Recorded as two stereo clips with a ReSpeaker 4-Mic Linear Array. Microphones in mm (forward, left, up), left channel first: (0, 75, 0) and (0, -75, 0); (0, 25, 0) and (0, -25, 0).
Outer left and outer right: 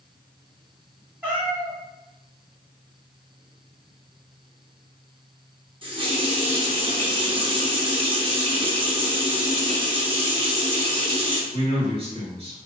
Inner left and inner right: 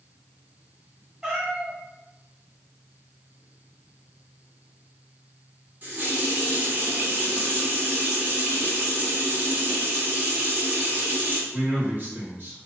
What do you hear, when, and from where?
1.2 s a cat meowing: 10° right (ahead or behind), 1.2 m
5.8 s a running tap: 35° right (ahead or behind), 0.7 m
11.5 s a man speaking: 40° right (ahead or behind), 1.2 m